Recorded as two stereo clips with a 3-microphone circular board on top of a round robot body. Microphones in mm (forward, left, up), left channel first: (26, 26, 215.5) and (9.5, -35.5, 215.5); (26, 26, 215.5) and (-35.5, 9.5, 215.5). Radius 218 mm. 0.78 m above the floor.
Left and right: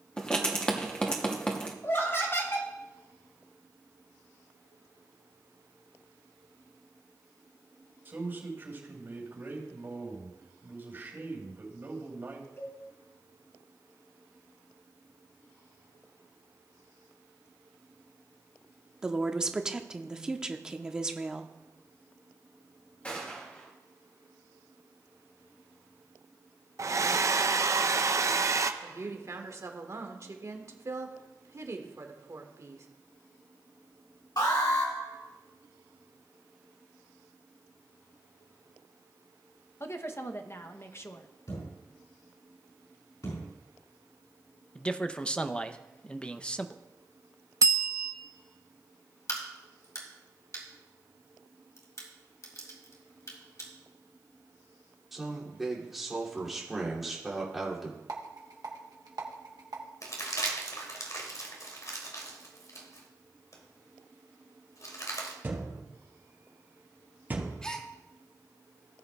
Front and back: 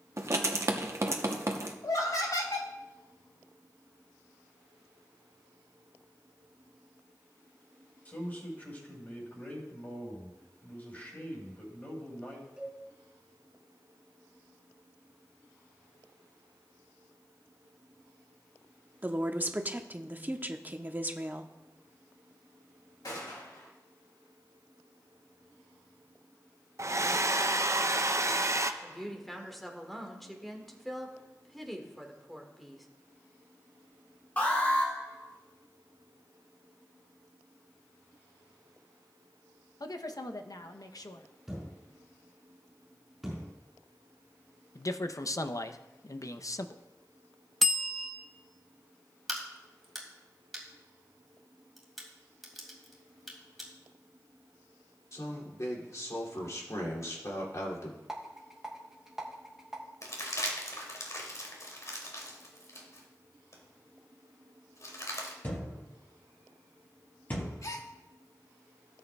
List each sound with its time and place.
0.2 s writing: 150° left, 0.8 m
1.8 s laughter: 25° left, 2.5 m
8.1 s a man speaking: 45° right, 5 m
12.6 s a cowbell: 120° left, 3.5 m
19.0 s a woman speaking: 170° right, 1.0 m
23.0 s a gunshot: 5° left, 2.5 m
26.8 s a hair dryer: 135° right, 0.7 m
28.8 s a woman speaking: 75° right, 1.7 m
34.4 s an alarm: 80° left, 2.5 m
39.8 s a woman speaking: 25° left, 0.9 m
41.5 s a thud: 110° left, 5.5 m
44.8 s a man speaking: straight ahead, 0.7 m
47.6 s a bell: 75° right, 1.5 m
49.3 s a crack: 105° left, 2.5 m
55.1 s a man speaking: 20° right, 2.5 m
58.1 s a rattle: 80° right, 1.4 m
60.0 s crumpling: 45° left, 2.5 m
65.4 s a thud: 45° right, 4 m
67.6 s a gasp: 5° right, 1.3 m